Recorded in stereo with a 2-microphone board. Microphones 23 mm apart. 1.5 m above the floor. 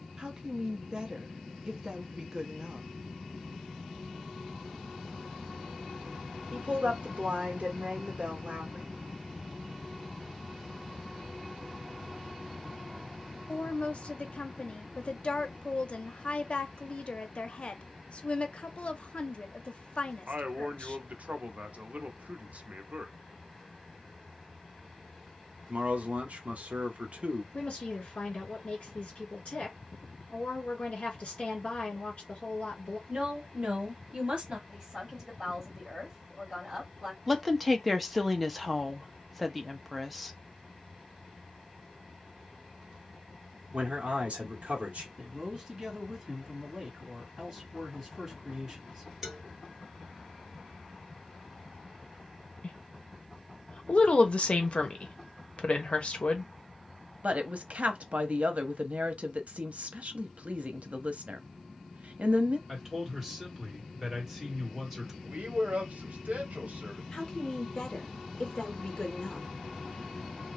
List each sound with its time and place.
0.2 s a woman speaking: 20° right (ahead or behind), 1.0 m
6.5 s a woman speaking: 55° right (ahead or behind), 1.2 m
13.5 s a woman speaking: 50° left (ahead or behind), 0.5 m
20.3 s a man speaking: 65° right (ahead or behind), 0.6 m
25.7 s a man speaking: 60° right (ahead or behind), 0.7 m
27.5 s a woman speaking: 50° left (ahead or behind), 1.6 m
33.1 s a woman speaking: 40° right (ahead or behind), 1.4 m
34.7 s a woman speaking: 15° right (ahead or behind), 1.7 m
37.3 s a woman speaking: 5° left (ahead or behind), 0.6 m
43.7 s a man speaking: 55° right (ahead or behind), 1.1 m
45.2 s a man speaking: 10° right (ahead or behind), 2 m
49.2 s a man speaking: 10° right (ahead or behind), 1.6 m
52.6 s a woman speaking: 55° left (ahead or behind), 0.8 m
57.2 s a woman speaking: 65° right (ahead or behind), 0.6 m
62.7 s a man speaking: 5° right (ahead or behind), 1.6 m
65.2 s a man speaking: 75° right (ahead or behind), 1.2 m
67.1 s a woman speaking: 30° left (ahead or behind), 1.1 m